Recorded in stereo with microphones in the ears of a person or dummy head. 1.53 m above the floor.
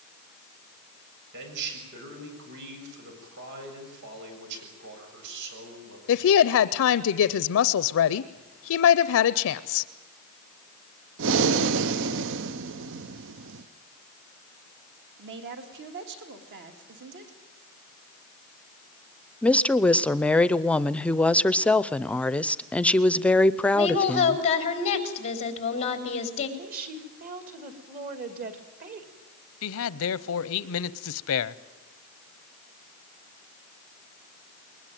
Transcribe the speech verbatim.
Then she bitterly grieved for the pride and folly which had brought her so low. If he had had time to get his muscles ready, he might have had a chance. Made out of pure vegetable fats, isn't it? Mister Whistler married a woman who was herself an artist, and she was very proud we of him. We will hope that her next visit will not be as dickish. She fell to the floor in a dead faint. She had therefore eight minutes to spare.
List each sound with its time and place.
1.3 s a man speaking: 60° right (ahead or behind), 7.5 m
6.1 s a woman speaking: 75° left (ahead or behind), 0.6 m
11.2 s breathing: 65° right (ahead or behind), 0.9 m
15.2 s a woman speaking: 60° right (ahead or behind), 2.5 m
19.4 s a woman speaking: 5° left (ahead or behind), 0.6 m
23.7 s a woman speaking: 35° left (ahead or behind), 3.5 m
26.6 s a woman speaking: 45° right (ahead or behind), 2.5 m
29.6 s a man speaking: 70° left (ahead or behind), 0.9 m